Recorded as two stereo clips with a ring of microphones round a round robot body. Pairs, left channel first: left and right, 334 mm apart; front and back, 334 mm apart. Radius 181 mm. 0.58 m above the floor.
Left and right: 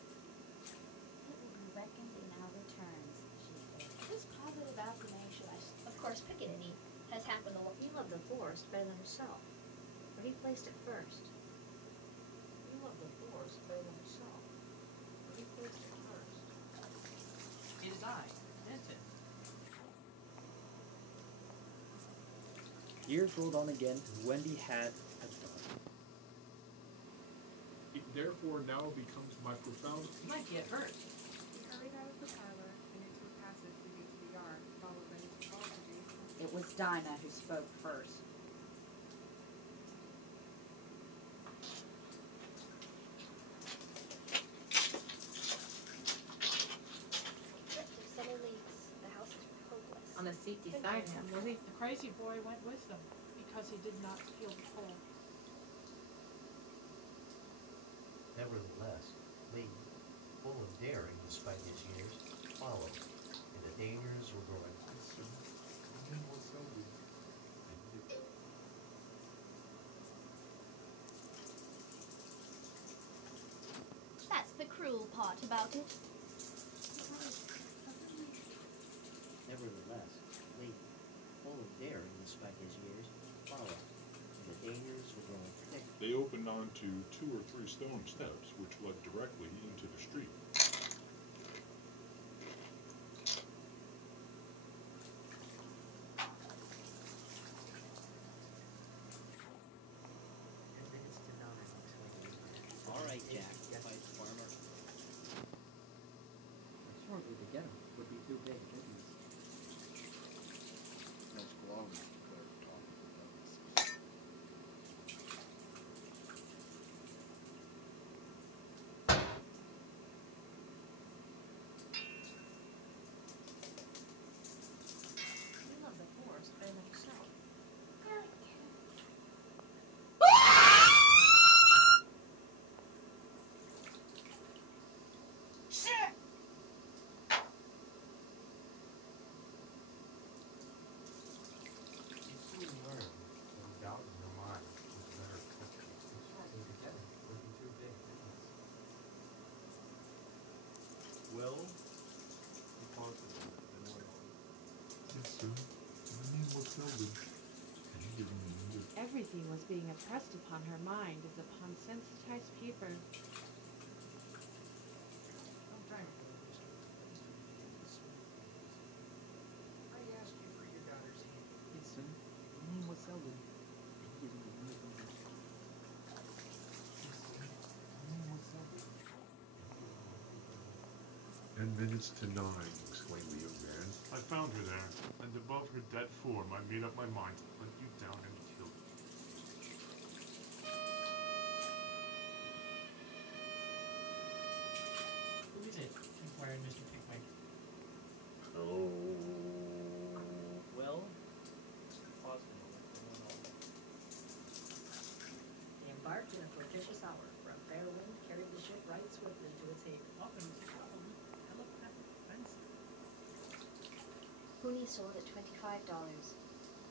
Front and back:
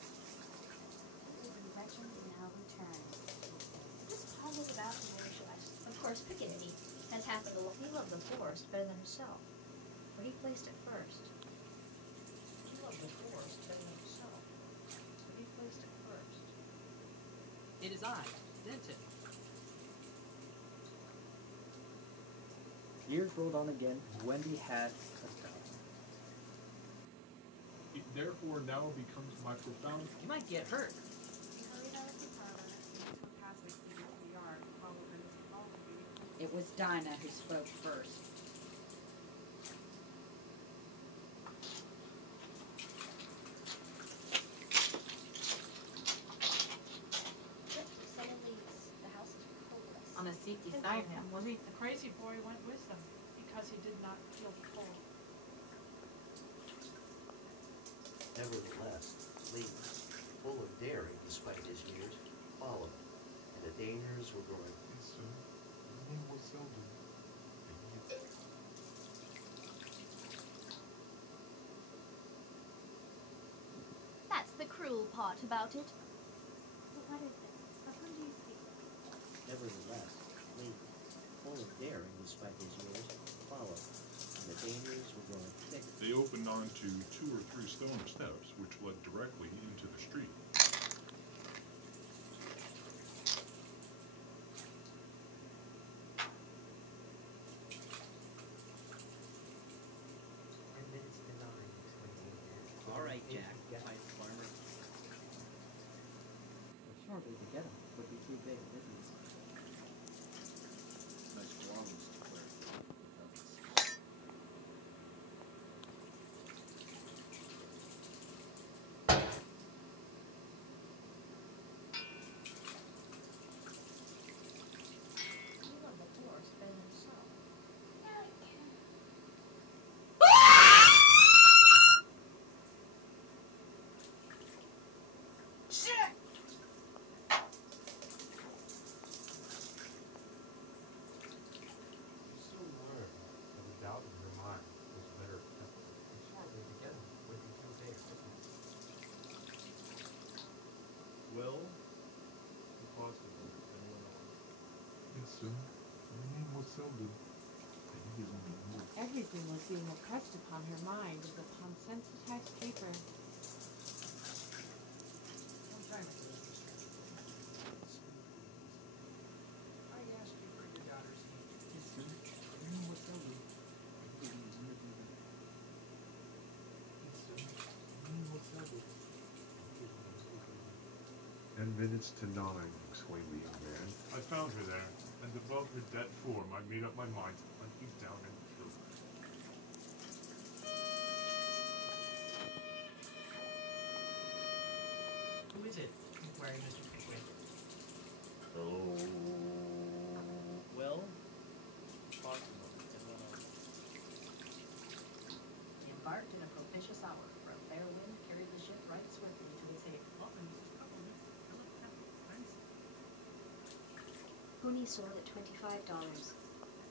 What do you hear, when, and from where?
1.2 s a woman speaking: 140° left, 3 m
4.0 s a woman speaking: 145° left, 2.5 m
5.8 s a woman speaking: 20° right, 1.7 m
7.8 s a woman speaking: 145° left, 1.5 m
12.7 s a woman speaking: 10° right, 1.2 m
17.8 s a man speaking: 105° left, 1.7 m
23.1 s a man speaking: 110° right, 0.6 m
27.9 s a man speaking: 95° right, 1.5 m
30.2 s a man speaking: 40° left, 0.9 m
31.5 s a woman speaking: 165° left, 1.8 m
36.4 s a woman speaking: 160° left, 1.0 m
41.5 s footsteps: 35° right, 1.3 m; by 48.7 s 140° left, 2.5 m
47.7 s a woman speaking: 40° right, 1.9 m
50.1 s a woman speaking: 40° right, 1.5 m
51.7 s a woman speaking: 165° left, 1.6 m
58.4 s a man speaking: 25° right, 2 m
64.9 s a man speaking: 135° left, 2.5 m
68.1 s a cowbell: 120° left, 2.5 m
74.3 s a woman speaking: 90° right, 0.6 m
77.0 s a woman speaking: 40° left, 0.8 m
79.5 s a man speaking: 135° left, 1.2 m
86.0 s a man speaking: 155° left, 1.0 m
90.5 s chewing: 165° left, 0.6 m
96.2 s a clap: 125° left, 1.7 m
100.7 s a man speaking: 70° right, 2 m
102.8 s a man speaking: 145° left, 0.8 m
106.8 s a man speaking: 95° right, 0.6 m
111.3 s a man speaking: 145° left, 0.8 m
113.8 s breaking glass: 90° left, 0.7 m
119.1 s a door slam: 130° left, 2.5 m
121.9 s a bell: 30° right, 2 m
125.7 s a woman speaking: 110° right, 1.1 m
128.0 s a child speaking: 30° right, 1.8 m
130.2 s a scream: 15° left, 1.0 m
135.7 s a shout: 25° right, 1.8 m
137.3 s a clap: 150° left, 2 m
142.3 s a man speaking: 155° left, 1.8 m
146.1 s a man speaking: 125° left, 3 m
151.3 s a man speaking: 40° right, 1.3 m
155.1 s a man speaking: 85° right, 1.3 m
159.0 s a woman speaking: 125° right, 0.7 m
165.7 s a man speaking: 45° right, 1.9 m
171.7 s a man speaking: straight behind, 0.6 m
177.0 s a man speaking: 145° left, 2 m
181.6 s a man speaking: 80° right, 1.1 m
184.1 s a man speaking: 105° right, 1.1 m
190.6 s a violin: 40° right, 0.5 m
195.5 s a man speaking: 145° left, 3 m
198.4 s singing: 125° left, 2 m
200.7 s a man speaking: 30° left, 0.6 m
205.8 s a man speaking: 45° right, 1.6 m
210.2 s a man speaking: 140° right, 1.1 m
214.6 s a woman speaking: 5° right, 1.4 m